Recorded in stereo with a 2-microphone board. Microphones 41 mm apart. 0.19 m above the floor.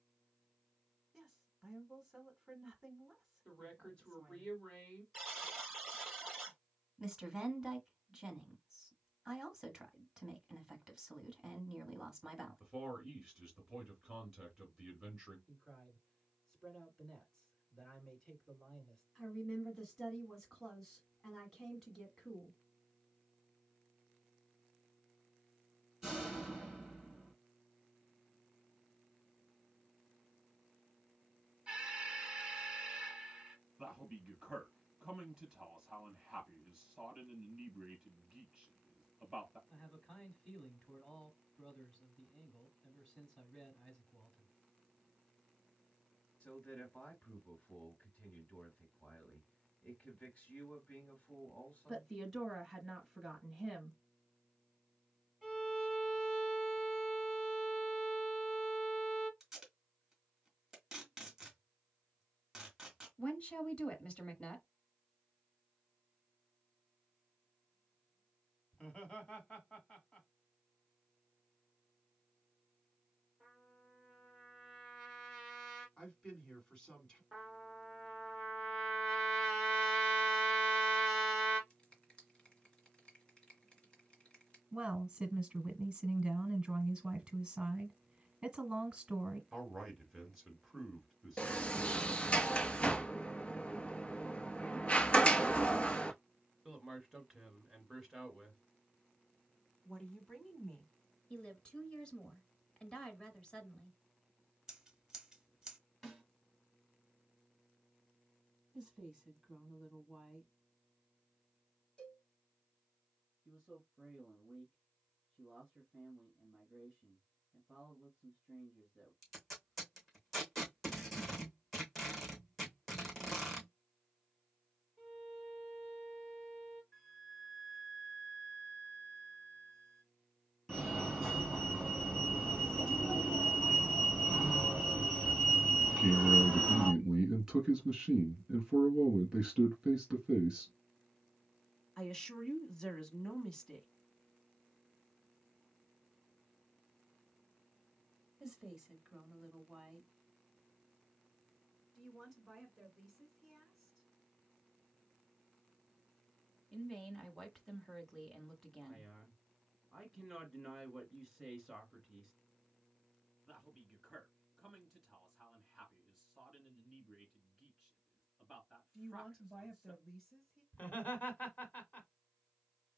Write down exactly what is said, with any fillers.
Yes, I will sell it for nothing less. The records were rearranged. Mister Van Dyke Jennings. I also tried to make an effective salute and nearly lost my balance. The Far East is the point of contact of the adventuring. He cried, "Spread out the nets, that I may take the lioness." I remember the study was close, and I came to get cool. That'll be G'Kirk, coming to tell us how unhappy his sodden and inebriated Geach is about that. I have a kind feeling toward all brothers of the Angle ever since I read Isaac Walton. So that if I prove a fool, continued Dorothy quietly, it convicts you of being a fool also? But Theodora had not forgotten him. When shall we do it, Mister McNutt? I've been here for some time. Well, said Mister Whitney, sitting down and drawing his wife to his side, it's a long story. How right events had proved this. Philip marched up to him and burst out with, "What are you bringing me?" He lived two years more and died rather suddenly. His face had grown a little white. She was so frail and weak. She lost her family in migration and followed with some strangers that... Came around obediently and took his machine, and for a moment they stood face to face. I assure you, there is no mistake. His face had grown a little white. Do you want to buy up their leases, he asked. In vain, I wiped them hurriedly and looked again. Ion, I cannot deny what you say, Socrates. That'll be G'Kirk, coming to tell us how unhappy his sodden and inebriated geekship is about that. Do you want to buy up their leases? He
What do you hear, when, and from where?
1.1 s a woman speaking: 5° right (ahead or behind), 1.1 m
3.5 s a woman speaking: 25° left (ahead or behind), 1.7 m
5.1 s a buzzer: centre (ahead or behind), 3 m
7.0 s a woman speaking: 10° right (ahead or behind), 1.7 m
12.6 s a man speaking: centre (ahead or behind), 2.5 m
15.5 s a man speaking: 15° left (ahead or behind), 2 m
19.1 s a woman speaking: 5° left (ahead or behind), 1.5 m
26.0 s a door slam: 5° right (ahead or behind), 4 m
31.7 s an alarm: 20° right (ahead or behind), 1.3 m
33.8 s a man speaking: 5° right (ahead or behind), 3 m
39.7 s a man speaking: 10° left (ahead or behind), 1.6 m
46.4 s a man speaking: 25° left (ahead or behind), 1.3 m
51.9 s a woman speaking: centre (ahead or behind), 3.5 m
55.4 s a violin: 10° left (ahead or behind), 4 m
59.4 s tape being pulled: 5° right (ahead or behind), 2 m
63.2 s a woman speaking: 30° left (ahead or behind), 1.3 m
68.7 s laughter: 20° left (ahead or behind), 1.3 m
73.4 s a trumpet: 5° left (ahead or behind), 2.5 m
76.0 s a man speaking: 15° left (ahead or behind), 2.0 m
77.3 s a trumpet: 5° left (ahead or behind), 2.0 m
81.7 s a finger snap: 25° left (ahead or behind), 1.8 m
84.7 s a woman speaking: 25° right (ahead or behind), 1.3 m
89.5 s a man speaking: centre (ahead or behind), 2.5 m
91.4 s a sliding door: 35° left (ahead or behind), 0.9 m
96.7 s a man speaking: centre (ahead or behind), 2 m
99.8 s a woman speaking: 20° left (ahead or behind), 1.0 m
101.3 s a woman speaking: 20° left (ahead or behind), 1.2 m
104.7 s scissors: 10° right (ahead or behind), 1.6 m
106.0 s a snare drum: centre (ahead or behind), 1.7 m
108.7 s a woman speaking: centre (ahead or behind), 3.5 m
112.0 s a cowbell: 20° left (ahead or behind), 2.5 m
113.5 s a man speaking: 5° right (ahead or behind), 2 m
119.2 s tape being pulled: 5° left (ahead or behind), 3 m
125.0 s a violin: 15° right (ahead or behind), 3.5 m
126.9 s a flute: 20° left (ahead or behind), 1.8 m
130.7 s a fire alarm: 10° right (ahead or behind), 3 m
135.9 s a man speaking: 15° right (ahead or behind), 2.5 m
142.0 s a woman speaking: 15° left (ahead or behind), 1.1 m
148.4 s a woman speaking: 5° right (ahead or behind), 1.7 m
151.9 s a woman speaking: 5° left (ahead or behind), 2 m
156.7 s a woman speaking: 5° left (ahead or behind), 1.3 m
158.8 s a man speaking: centre (ahead or behind), 2 m
163.5 s a man speaking: 5° right (ahead or behind), 2.5 m
168.9 s a woman speaking: centre (ahead or behind), 4 m
170.7 s laughter: 40° left (ahead or behind), 1.4 m